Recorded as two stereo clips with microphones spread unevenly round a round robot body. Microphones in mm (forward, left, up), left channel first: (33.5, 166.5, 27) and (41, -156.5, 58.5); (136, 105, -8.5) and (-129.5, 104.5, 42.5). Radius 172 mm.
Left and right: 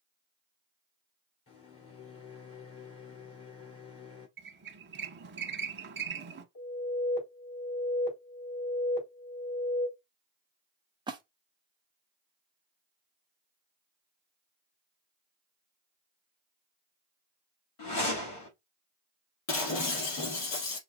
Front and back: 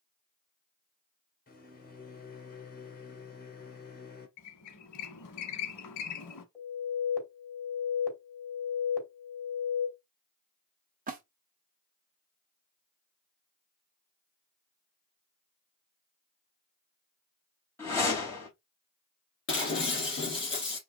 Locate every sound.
1.5 s a microwave: 50° left, 2 m
4.4 s a squeak: 40° right, 0.7 m
6.5 s an alarm: 85° left, 4.5 m
11.1 s a splash: 155° right, 0.9 m
17.8 s a whoosh: 80° left, 3.5 m
19.5 s breaking glass: 50° left, 3 m